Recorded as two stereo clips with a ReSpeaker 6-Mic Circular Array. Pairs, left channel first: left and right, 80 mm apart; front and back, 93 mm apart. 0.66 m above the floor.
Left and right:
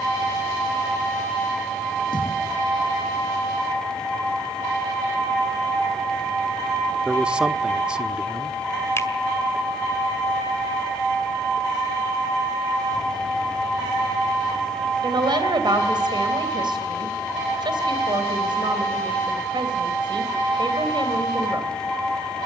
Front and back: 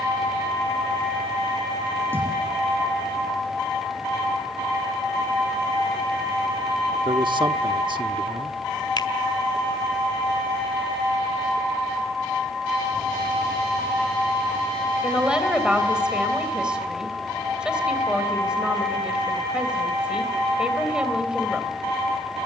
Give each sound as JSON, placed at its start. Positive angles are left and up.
{"t": 2.1, "sound": "a thud", "azimuth_deg": 115, "distance_m": 6.5}
{"t": 7.0, "sound": "a man speaking", "azimuth_deg": -165, "distance_m": 1.1}
{"t": 9.0, "sound": "a finger snap", "azimuth_deg": 35, "distance_m": 2.0}
{"t": 15.0, "sound": "a woman speaking", "azimuth_deg": -100, "distance_m": 3.0}